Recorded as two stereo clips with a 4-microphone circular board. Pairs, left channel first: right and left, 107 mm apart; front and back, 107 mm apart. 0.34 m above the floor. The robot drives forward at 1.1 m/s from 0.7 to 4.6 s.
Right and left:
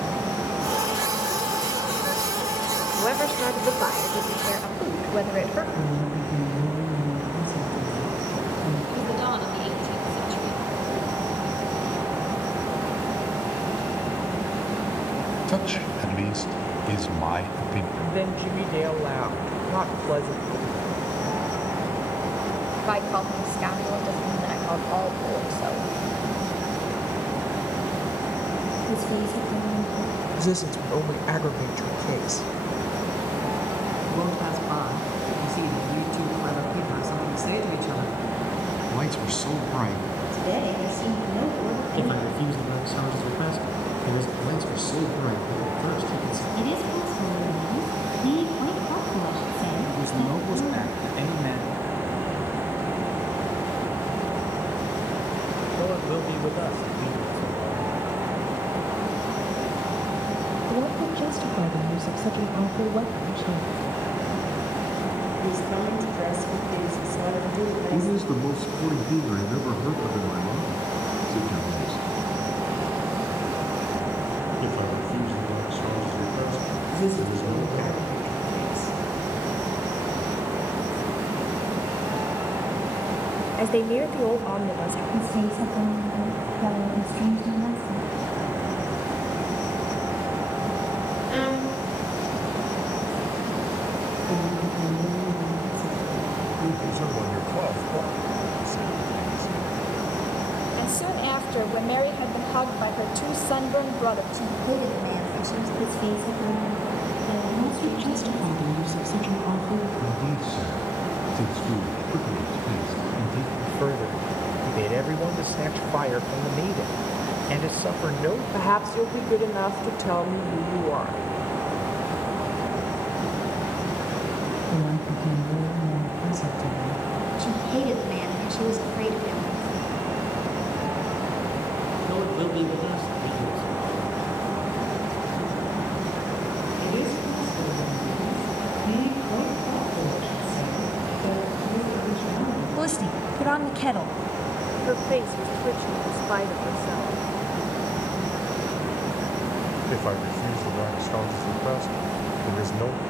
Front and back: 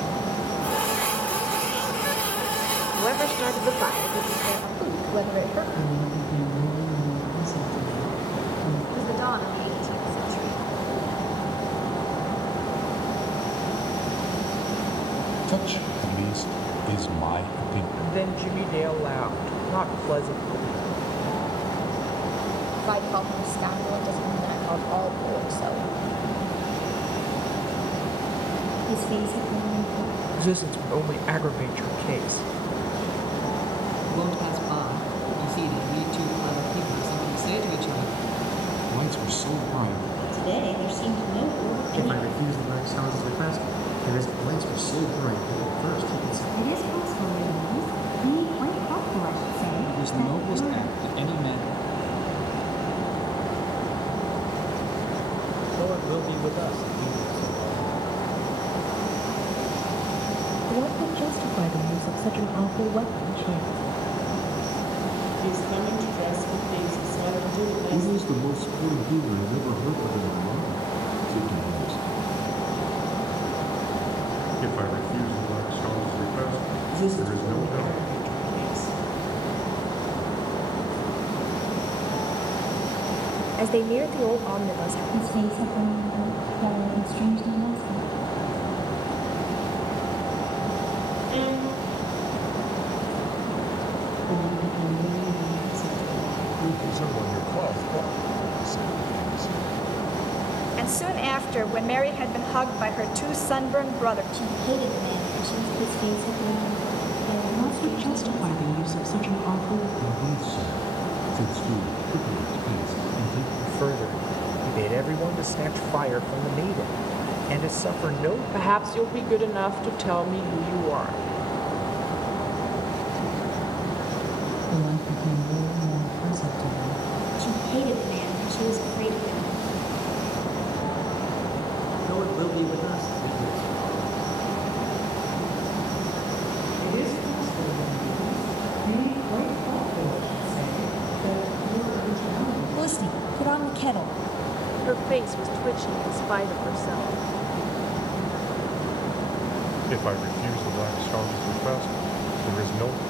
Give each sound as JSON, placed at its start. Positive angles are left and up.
{"t": 3.0, "sound": "a woman speaking", "azimuth_deg": -25, "distance_m": 1.5}
{"t": 5.8, "sound": "a woman speaking", "azimuth_deg": -20, "distance_m": 7.5}
{"t": 8.9, "sound": "a woman speaking", "azimuth_deg": 115, "distance_m": 4.0}
{"t": 15.5, "sound": "a man speaking", "azimuth_deg": -5, "distance_m": 1.9}
{"t": 18.0, "sound": "a woman speaking", "azimuth_deg": 45, "distance_m": 1.2}
{"t": 22.8, "sound": "a woman speaking", "azimuth_deg": 165, "distance_m": 1.7}
{"t": 28.9, "sound": "a woman speaking", "azimuth_deg": -145, "distance_m": 7.0}
{"t": 30.4, "sound": "a woman speaking", "azimuth_deg": -120, "distance_m": 1.1}
{"t": 34.1, "sound": "a man speaking", "azimuth_deg": 155, "distance_m": 4.5}
{"t": 38.9, "sound": "a man speaking", "azimuth_deg": -175, "distance_m": 3.0}
{"t": 40.2, "sound": "a woman speaking", "azimuth_deg": 20, "distance_m": 8.0}
{"t": 42.0, "sound": "a man speaking", "azimuth_deg": -125, "distance_m": 4.5}
{"t": 44.4, "sound": "a man speaking", "azimuth_deg": -45, "distance_m": 4.5}
{"t": 46.6, "sound": "a woman speaking", "azimuth_deg": -60, "distance_m": 2.5}
{"t": 49.9, "sound": "a man speaking", "azimuth_deg": 25, "distance_m": 2.5}
{"t": 55.8, "sound": "a man speaking", "azimuth_deg": -150, "distance_m": 1.3}
{"t": 60.7, "sound": "a woman speaking", "azimuth_deg": 110, "distance_m": 1.2}
{"t": 65.4, "sound": "a woman speaking", "azimuth_deg": 155, "distance_m": 7.0}
{"t": 67.9, "sound": "a man speaking", "azimuth_deg": -170, "distance_m": 3.0}
{"t": 74.6, "sound": "a man speaking", "azimuth_deg": 75, "distance_m": 5.5}
{"t": 76.9, "sound": "a woman speaking", "azimuth_deg": -160, "distance_m": 8.5}
{"t": 83.6, "sound": "a woman speaking", "azimuth_deg": -145, "distance_m": 1.1}
{"t": 85.1, "sound": "a woman speaking", "azimuth_deg": 155, "distance_m": 2.5}
{"t": 91.3, "sound": "a violin", "azimuth_deg": 175, "distance_m": 2.5}
{"t": 94.3, "sound": "a woman speaking", "azimuth_deg": 165, "distance_m": 8.5}
{"t": 96.6, "sound": "a man speaking", "azimuth_deg": 35, "distance_m": 1.0}
{"t": 100.8, "sound": "a woman speaking", "azimuth_deg": -85, "distance_m": 1.4}
{"t": 104.3, "sound": "a woman speaking", "azimuth_deg": 145, "distance_m": 3.0}
{"t": 105.8, "sound": "a woman speaking", "azimuth_deg": -45, "distance_m": 7.5}
{"t": 107.5, "sound": "a woman speaking", "azimuth_deg": 80, "distance_m": 3.5}
{"t": 110.0, "sound": "a man speaking", "azimuth_deg": -170, "distance_m": 3.0}
{"t": 113.6, "sound": "a man speaking", "azimuth_deg": 145, "distance_m": 0.9}
{"t": 118.5, "sound": "a woman speaking", "azimuth_deg": -105, "distance_m": 1.0}
{"t": 124.7, "sound": "a woman speaking", "azimuth_deg": -145, "distance_m": 2.0}
{"t": 127.4, "sound": "a woman speaking", "azimuth_deg": 10, "distance_m": 4.0}
{"t": 132.1, "sound": "a man speaking", "azimuth_deg": 55, "distance_m": 4.0}
{"t": 136.8, "sound": "a woman speaking", "azimuth_deg": -125, "distance_m": 9.5}
{"t": 142.8, "sound": "a woman speaking", "azimuth_deg": -5, "distance_m": 1.6}
{"t": 144.9, "sound": "a woman speaking", "azimuth_deg": 100, "distance_m": 0.8}
{"t": 149.9, "sound": "a man speaking", "azimuth_deg": -65, "distance_m": 1.6}